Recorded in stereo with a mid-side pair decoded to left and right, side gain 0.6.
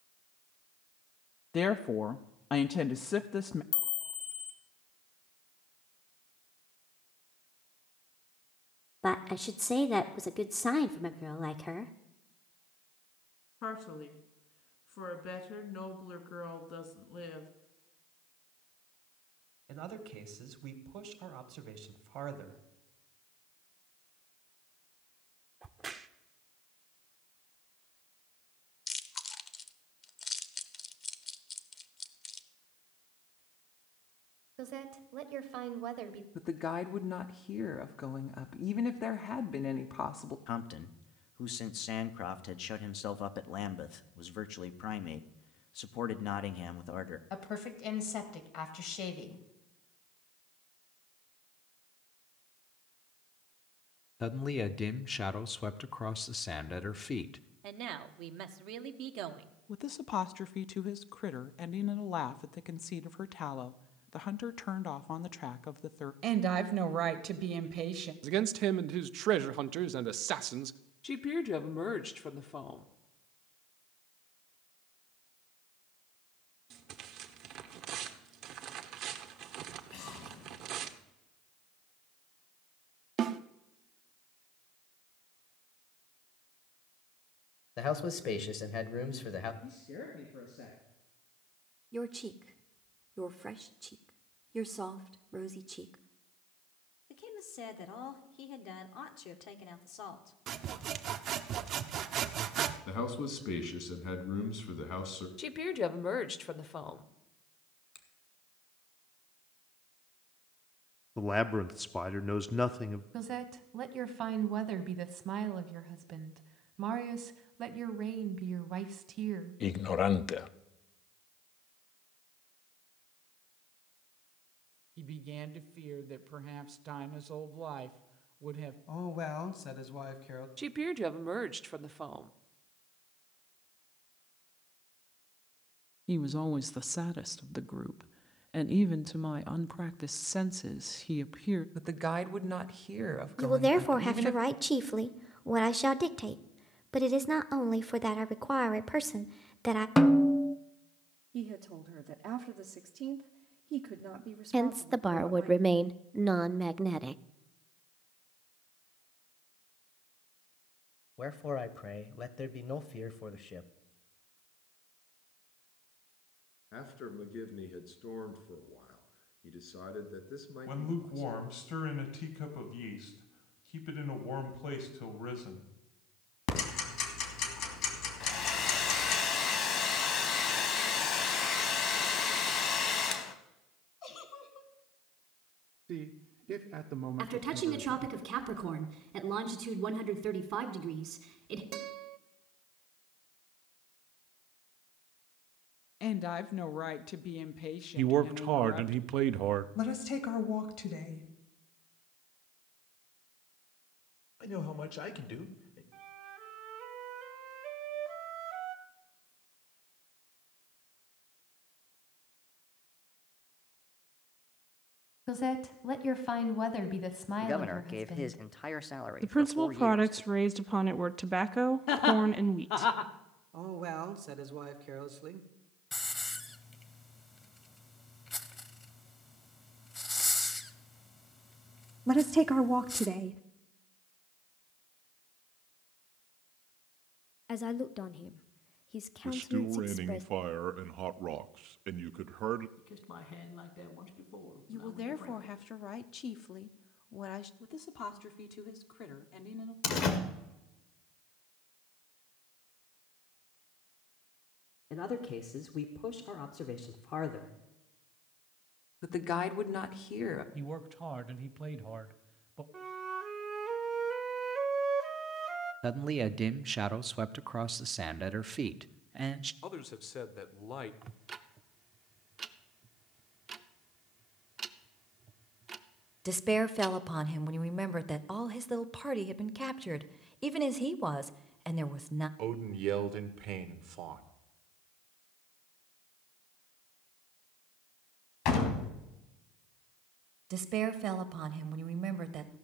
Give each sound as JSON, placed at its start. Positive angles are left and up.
{"t": 1.5, "sound": "a woman speaking", "azimuth_deg": 40, "distance_m": 0.5}
{"t": 3.7, "sound": "a chime", "azimuth_deg": 60, "distance_m": 1.5}
{"t": 9.0, "sound": "a woman speaking", "azimuth_deg": 15, "distance_m": 0.8}
{"t": 13.6, "sound": "a woman speaking", "azimuth_deg": 65, "distance_m": 2.5}
{"t": 19.7, "sound": "a man speaking", "azimuth_deg": -70, "distance_m": 1.8}
{"t": 25.6, "sound": "a crack", "azimuth_deg": -25, "distance_m": 0.8}
{"t": 28.9, "sound": "chewing", "azimuth_deg": 30, "distance_m": 1.0}
{"t": 34.6, "sound": "a woman speaking", "azimuth_deg": -65, "distance_m": 1.6}
{"t": 36.4, "sound": "a woman speaking", "azimuth_deg": 50, "distance_m": 0.8}
{"t": 40.5, "sound": "a man speaking", "azimuth_deg": 70, "distance_m": 0.9}
{"t": 47.3, "sound": "a woman speaking", "azimuth_deg": 65, "distance_m": 2.0}
{"t": 54.2, "sound": "a man speaking", "azimuth_deg": 30, "distance_m": 0.8}
{"t": 57.6, "sound": "a woman speaking", "azimuth_deg": -70, "distance_m": 1.1}
{"t": 59.7, "sound": "a woman speaking", "azimuth_deg": 55, "distance_m": 0.6}
{"t": 66.2, "sound": "a woman speaking", "azimuth_deg": -55, "distance_m": 1.4}
{"t": 68.2, "sound": "a man speaking", "azimuth_deg": -65, "distance_m": 0.6}
{"t": 71.0, "sound": "a woman speaking", "azimuth_deg": 40, "distance_m": 0.9}
{"t": 76.7, "sound": "tearing paper", "azimuth_deg": -60, "distance_m": 1.2}
{"t": 79.9, "sound": "an explosion", "azimuth_deg": 65, "distance_m": 2.5}
{"t": 83.2, "sound": "a snare drum", "azimuth_deg": -50, "distance_m": 0.8}
{"t": 87.8, "sound": "a man speaking", "azimuth_deg": 60, "distance_m": 1.6}
{"t": 89.6, "sound": "a man speaking", "azimuth_deg": 65, "distance_m": 2.5}
{"t": 91.9, "sound": "a woman speaking", "azimuth_deg": -15, "distance_m": 0.8}
{"t": 97.1, "sound": "a woman speaking", "azimuth_deg": 70, "distance_m": 1.5}
{"t": 100.5, "sound": "sawing", "azimuth_deg": -55, "distance_m": 0.9}
{"t": 102.9, "sound": "a man speaking", "azimuth_deg": 65, "distance_m": 2.5}
{"t": 105.4, "sound": "a woman speaking", "azimuth_deg": 40, "distance_m": 1.1}
{"t": 108.0, "sound": "a finger snap", "azimuth_deg": 55, "distance_m": 1.9}
{"t": 111.2, "sound": "a man speaking", "azimuth_deg": 15, "distance_m": 0.7}
{"t": 113.1, "sound": "a woman speaking", "azimuth_deg": -50, "distance_m": 1.4}
{"t": 119.6, "sound": "a man speaking", "azimuth_deg": 45, "distance_m": 0.7}
{"t": 125.0, "sound": "a woman speaking", "azimuth_deg": -50, "distance_m": 1.1}
{"t": 128.9, "sound": "a man speaking", "azimuth_deg": 55, "distance_m": 1.6}
{"t": 130.6, "sound": "a woman speaking", "azimuth_deg": -25, "distance_m": 0.8}
{"t": 136.1, "sound": "a woman speaking", "azimuth_deg": 0, "distance_m": 0.5}
{"t": 141.8, "sound": "a woman speaking", "azimuth_deg": -20, "distance_m": 0.9}
{"t": 143.4, "sound": "a woman speaking", "azimuth_deg": -5, "distance_m": 0.8}
{"t": 150.0, "sound": "a snare drum", "azimuth_deg": 10, "distance_m": 0.7}
{"t": 151.3, "sound": "a woman speaking", "azimuth_deg": -60, "distance_m": 1.0}
{"t": 154.5, "sound": "a woman speaking", "azimuth_deg": -15, "distance_m": 0.6}
{"t": 161.2, "sound": "a man speaking", "azimuth_deg": 40, "distance_m": 1.2}
{"t": 166.7, "sound": "a man speaking", "azimuth_deg": 65, "distance_m": 2.5}
{"t": 170.7, "sound": "a man speaking", "azimuth_deg": 70, "distance_m": 2.5}
{"t": 176.5, "sound": "ticking", "azimuth_deg": 65, "distance_m": 2.5}
{"t": 178.2, "sound": "a hair dryer", "azimuth_deg": 55, "distance_m": 1.6}
{"t": 184.0, "sound": "a giggle", "azimuth_deg": 55, "distance_m": 1.8}
{"t": 185.9, "sound": "a man speaking", "azimuth_deg": -60, "distance_m": 1.0}
{"t": 187.2, "sound": "a woman speaking", "azimuth_deg": -60, "distance_m": 1.9}
{"t": 191.7, "sound": "a guitar", "azimuth_deg": -65, "distance_m": 1.6}
{"t": 196.0, "sound": "a woman speaking", "azimuth_deg": 60, "distance_m": 0.7}
{"t": 198.0, "sound": "a man speaking", "azimuth_deg": -65, "distance_m": 0.7}
{"t": 199.8, "sound": "a woman speaking", "azimuth_deg": 70, "distance_m": 2.0}
{"t": 204.4, "sound": "a man speaking", "azimuth_deg": 70, "distance_m": 1.7}
{"t": 205.9, "sound": "a flute", "azimuth_deg": -65, "distance_m": 1.7}
{"t": 215.3, "sound": "a woman speaking", "azimuth_deg": 35, "distance_m": 1.2}
{"t": 217.4, "sound": "a man speaking", "azimuth_deg": 15, "distance_m": 0.7}
{"t": 219.2, "sound": "a woman speaking", "azimuth_deg": -15, "distance_m": 0.5}
{"t": 221.9, "sound": "laughter", "azimuth_deg": 70, "distance_m": 1.4}
{"t": 223.5, "sound": "a man speaking", "azimuth_deg": -65, "distance_m": 1.4}
{"t": 225.9, "sound": "a hiss", "azimuth_deg": 15, "distance_m": 1.0}
{"t": 232.1, "sound": "a woman speaking", "azimuth_deg": -15, "distance_m": 0.7}
{"t": 237.5, "sound": "a woman speaking", "azimuth_deg": 40, "distance_m": 0.7}
{"t": 239.2, "sound": "a man speaking", "azimuth_deg": -60, "distance_m": 0.7}
{"t": 242.8, "sound": "a man speaking", "azimuth_deg": 70, "distance_m": 2.5}
{"t": 244.7, "sound": "a woman speaking", "azimuth_deg": 50, "distance_m": 0.9}
{"t": 247.6, "sound": "a woman speaking", "azimuth_deg": 65, "distance_m": 1.3}
{"t": 249.8, "sound": "a door slam", "azimuth_deg": 70, "distance_m": 1.9}
{"t": 254.9, "sound": "a man speaking", "azimuth_deg": 60, "distance_m": 1.2}
{"t": 259.0, "sound": "a woman speaking", "azimuth_deg": 60, "distance_m": 1.2}
{"t": 260.5, "sound": "a man speaking", "azimuth_deg": -20, "distance_m": 1.0}
{"t": 262.7, "sound": "a flute", "azimuth_deg": -30, "distance_m": 1.0}
{"t": 265.8, "sound": "a man speaking", "azimuth_deg": -35, "distance_m": 0.7}
{"t": 269.6, "sound": "a man speaking", "azimuth_deg": 45, "distance_m": 1.1}
{"t": 271.0, "sound": "ticking", "azimuth_deg": -35, "distance_m": 0.8}
{"t": 276.2, "sound": "a woman speaking", "azimuth_deg": -10, "distance_m": 0.9}
{"t": 282.4, "sound": "a man speaking", "azimuth_deg": -65, "distance_m": 1.3}
{"t": 288.4, "sound": "a door slam", "azimuth_deg": 70, "distance_m": 2.5}
{"t": 290.5, "sound": "a woman speaking", "azimuth_deg": -60, "distance_m": 1.5}